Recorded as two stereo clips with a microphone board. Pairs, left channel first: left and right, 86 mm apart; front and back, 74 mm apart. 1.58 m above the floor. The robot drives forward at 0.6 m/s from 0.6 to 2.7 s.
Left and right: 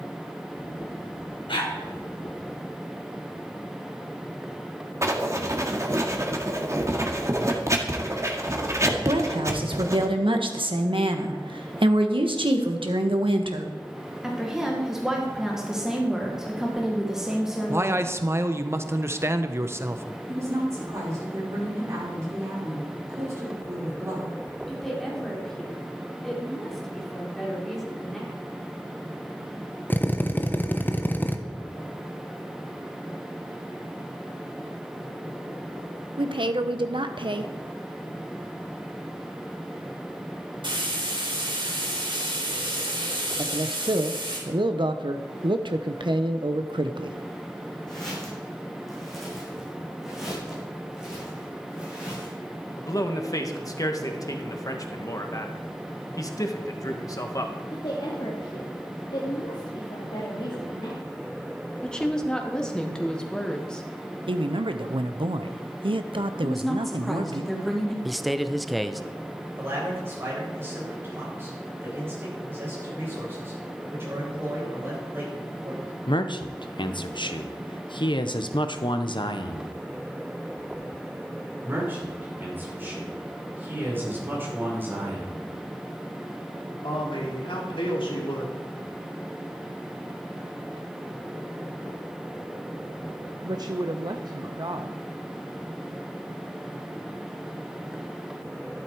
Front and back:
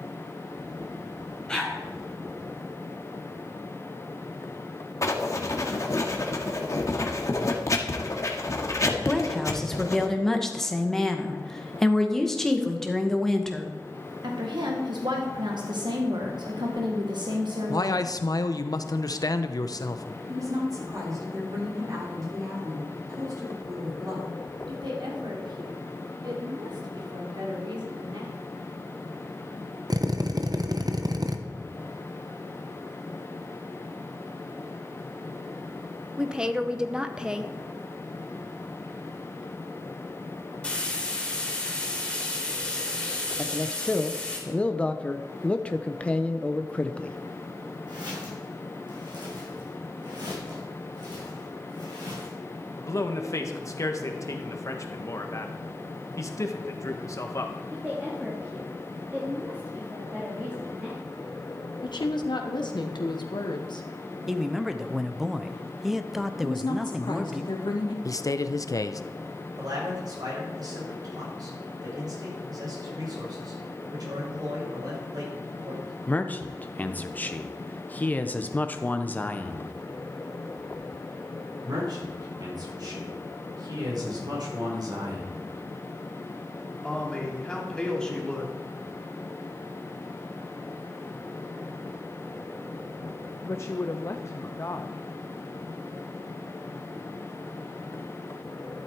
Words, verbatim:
Houses were built in much the same manner, and were used chiefly during the winter. After him, his wife pronounced the same words, accompanied with the same ceremony. Why I smile, you must understand of yourself. He was not surprised when they were bringing him out into the avenue, close to the pool of blood. If they ever appear, it must be for a better reason than that. We paid or we did not pay. At the next fiddle, the little doctor looked her companion over critically. A blow in the face could scarcely have taken the Frenchman more aback. He stiffened and drew himself up. If they ever appear, it must be for a better reason than that. But she was not listening to his words. He remembered that when a boy, he had thought there was, was nothing wrong. He stated his case. The labyrinth, in spite of the simple plots, the instinct possesses resources which are employed or left latent. Merchant, answered she, he is as much one as I am. Merchant, answered she, he is as much one as I am. Ah, me, how pale she looked. But she would have left him to die.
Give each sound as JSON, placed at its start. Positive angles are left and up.
{"t": 1.5, "sound": "a dog barking", "azimuth_deg": 80, "distance_m": 5.0}
{"t": 5.0, "sound": "writing", "azimuth_deg": -40, "distance_m": 1.8}
{"t": 9.1, "sound": "a woman speaking", "azimuth_deg": -85, "distance_m": 1.6}
{"t": 14.2, "sound": "a woman speaking", "azimuth_deg": -175, "distance_m": 1.9}
{"t": 17.7, "sound": "a man speaking", "azimuth_deg": -30, "distance_m": 1.0}
{"t": 20.3, "sound": "a woman speaking", "azimuth_deg": -145, "distance_m": 6.0}
{"t": 24.7, "sound": "a woman speaking", "azimuth_deg": 180, "distance_m": 4.0}
{"t": 29.9, "sound": "a drill", "azimuth_deg": 155, "distance_m": 0.9}
{"t": 36.2, "sound": "a woman speaking", "azimuth_deg": -100, "distance_m": 1.0}
{"t": 40.6, "sound": "frying", "azimuth_deg": -75, "distance_m": 3.5}
{"t": 43.4, "sound": "a man speaking", "azimuth_deg": -75, "distance_m": 0.9}
{"t": 47.9, "sound": "footsteps", "azimuth_deg": 175, "distance_m": 5.5}
{"t": 52.8, "sound": "a man speaking", "azimuth_deg": 45, "distance_m": 1.4}
{"t": 57.7, "sound": "a woman speaking", "azimuth_deg": 110, "distance_m": 2.5}
{"t": 61.8, "sound": "a woman speaking", "azimuth_deg": 10, "distance_m": 1.4}
{"t": 64.3, "sound": "a man speaking", "azimuth_deg": -95, "distance_m": 0.9}
{"t": 66.4, "sound": "a woman speaking", "azimuth_deg": 0, "distance_m": 3.0}
{"t": 68.0, "sound": "a man speaking", "azimuth_deg": 0, "distance_m": 0.7}
{"t": 69.6, "sound": "a man speaking", "azimuth_deg": -150, "distance_m": 7.5}
{"t": 76.1, "sound": "a man speaking", "azimuth_deg": 65, "distance_m": 1.0}
{"t": 81.6, "sound": "a man speaking", "azimuth_deg": -155, "distance_m": 5.0}
{"t": 86.8, "sound": "a man speaking", "azimuth_deg": 80, "distance_m": 3.0}
{"t": 93.4, "sound": "a woman speaking", "azimuth_deg": -55, "distance_m": 0.6}